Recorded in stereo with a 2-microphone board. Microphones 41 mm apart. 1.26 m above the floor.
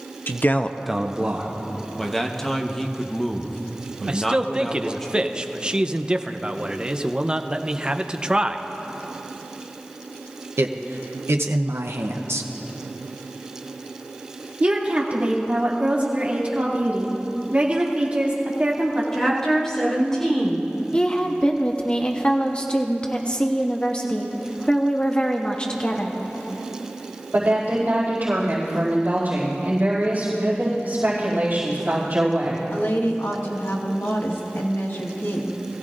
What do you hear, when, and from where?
0.3 s a man speaking: 55° left (ahead or behind), 0.9 m; by 1.5 s 40° right (ahead or behind), 1.2 m
2.0 s a man speaking: 5° left (ahead or behind), 1.0 m
4.1 s a man speaking: 25° right (ahead or behind), 0.6 m
10.6 s a man speaking: 80° right, 0.7 m
14.6 s a woman speaking: 35° right (ahead or behind), 2.5 m
19.1 s a woman speaking: 10° left (ahead or behind), 4.5 m
20.9 s a woman speaking: 25° left (ahead or behind), 0.9 m
27.3 s a woman speaking: 45° right (ahead or behind), 5 m
32.7 s a woman speaking: 65° left (ahead or behind), 1.5 m